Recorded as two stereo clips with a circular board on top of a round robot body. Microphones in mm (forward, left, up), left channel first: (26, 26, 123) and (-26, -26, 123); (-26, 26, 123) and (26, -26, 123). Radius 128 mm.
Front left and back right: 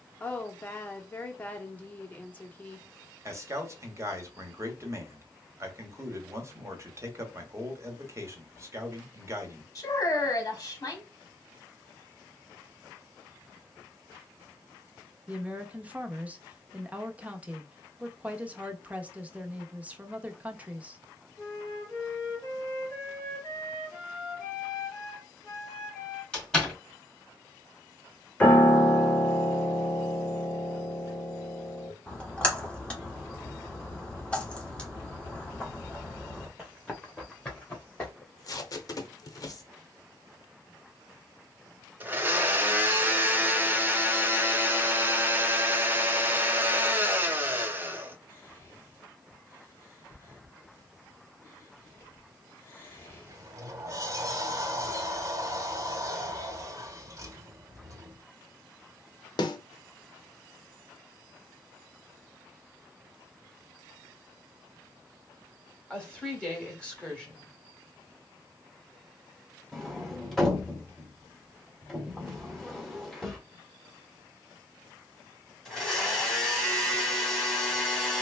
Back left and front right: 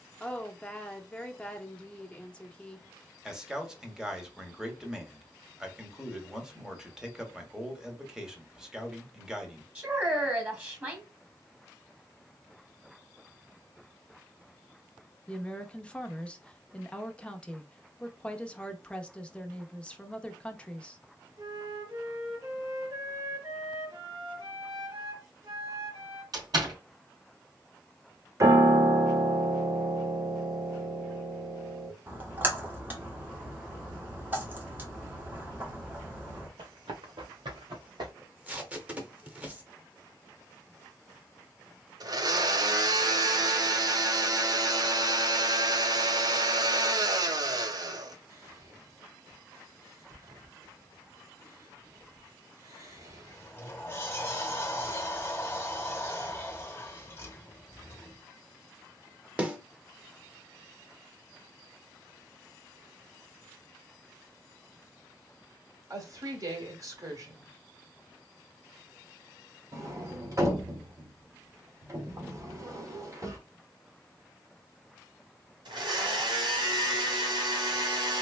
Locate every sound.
0.2 s a woman speaking: 80° left, 0.9 m
3.2 s a man speaking: 120° right, 1.4 m
9.8 s a woman speaking: 15° left, 1.8 m
15.3 s a woman speaking: 170° right, 0.9 m
21.4 s a flute: 5° right, 3 m
26.3 s a door slam: 30° right, 2.5 m
28.4 s a piano: 15° right, 1.3 m
32.1 s a splash: 15° right, 1.5 m
36.6 s running footsteps: 45° right, 1.2 m; by 38.1 s 20° right, 2.5 m
38.2 s tape being pulled: 20° left, 1.0 m
42.0 s a blender: 70° right, 0.7 m
48.3 s whispering: 10° right, 2.5 m
53.3 s a sliding door: 170° right, 1.1 m
59.4 s a snare drum: 30° left, 0.8 m
65.9 s a woman speaking: 30° right, 1.8 m
69.7 s a sliding door: 40° right, 1.5 m
75.7 s a blender: 35° right, 1.9 m